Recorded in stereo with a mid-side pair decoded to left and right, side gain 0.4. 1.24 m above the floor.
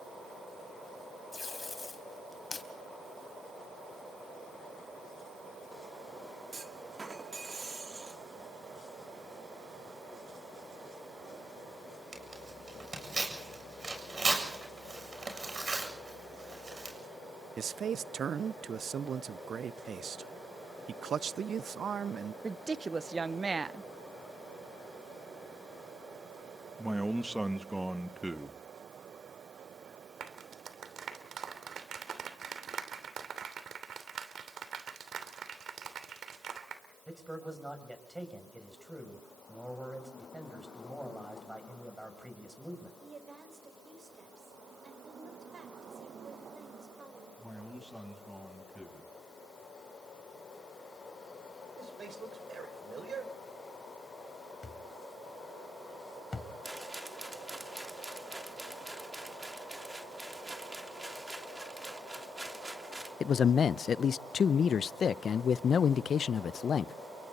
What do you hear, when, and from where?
1.3 s tape being pulled: 35° left, 4 m
6.5 s a clunk: 30° right, 2.5 m
12.1 s tearing paper: 30° right, 7.5 m
17.6 s a man speaking: 55° right, 0.6 m
22.4 s a woman speaking: 30° right, 0.6 m
26.8 s a man speaking: 10° right, 1.2 m
30.2 s a clap: 60° right, 3 m
37.1 s a man speaking: 5° right, 7.5 m
43.0 s a woman speaking: 40° right, 5.5 m
47.4 s a man speaking: straight ahead, 9.5 m
51.8 s a man speaking: 50° right, 6 m
54.6 s a thud: 30° left, 3 m
56.6 s a rattle: 10° right, 3 m
63.2 s a man speaking: 55° left, 0.6 m